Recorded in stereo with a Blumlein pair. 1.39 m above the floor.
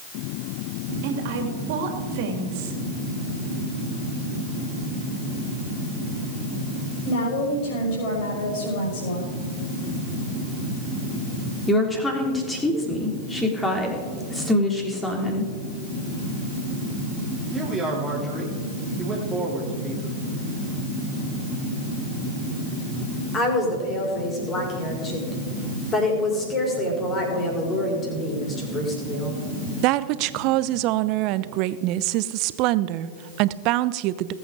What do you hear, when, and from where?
1.0 s a woman speaking: 50° right, 3 m
7.0 s a woman speaking: 45° left, 6.5 m
11.7 s a woman speaking: 10° left, 3.5 m
17.5 s a man speaking: 10° right, 4 m
23.3 s a woman speaking: 25° left, 5.5 m
29.8 s a woman speaking: 40° right, 0.6 m